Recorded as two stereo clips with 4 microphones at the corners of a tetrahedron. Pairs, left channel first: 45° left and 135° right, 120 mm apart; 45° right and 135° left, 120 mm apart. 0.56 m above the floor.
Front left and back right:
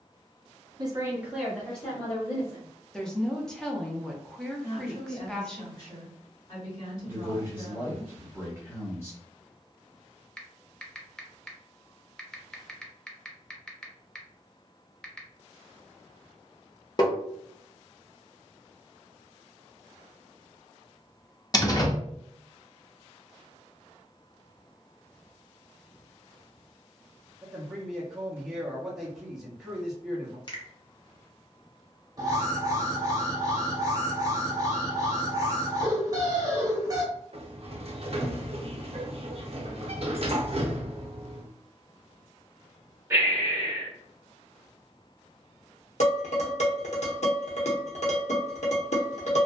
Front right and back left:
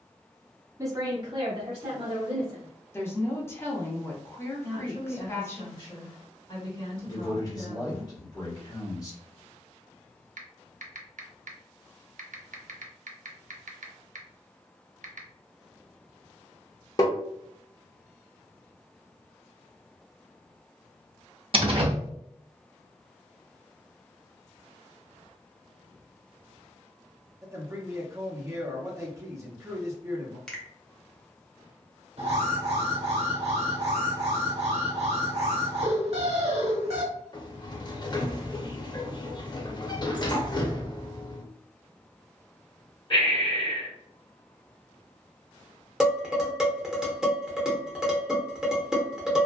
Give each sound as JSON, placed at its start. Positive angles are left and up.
{"t": 0.8, "sound": "a woman speaking", "azimuth_deg": -170, "distance_m": 0.7}
{"t": 2.9, "sound": "a woman speaking", "azimuth_deg": -35, "distance_m": 0.6}
{"t": 4.6, "sound": "a woman speaking", "azimuth_deg": -5, "distance_m": 1.7}
{"t": 7.0, "sound": "a man speaking", "azimuth_deg": -75, "distance_m": 1.5}
{"t": 10.4, "sound": "typing on a keyboard", "azimuth_deg": 130, "distance_m": 0.5}
{"t": 17.0, "sound": "tapping", "azimuth_deg": 0, "distance_m": 0.8}
{"t": 21.5, "sound": "a door slam", "azimuth_deg": 100, "distance_m": 0.6}
{"t": 27.4, "sound": "a man speaking", "azimuth_deg": 140, "distance_m": 0.9}
{"t": 30.5, "sound": "a finger snap", "azimuth_deg": 35, "distance_m": 0.8}
{"t": 32.2, "sound": "an alarm", "azimuth_deg": 165, "distance_m": 0.9}
{"t": 37.3, "sound": "a sliding door", "azimuth_deg": -100, "distance_m": 0.5}
{"t": 43.1, "sound": "breathing", "azimuth_deg": -70, "distance_m": 1.5}
{"t": 46.0, "sound": "dishes clattering", "azimuth_deg": 50, "distance_m": 0.8}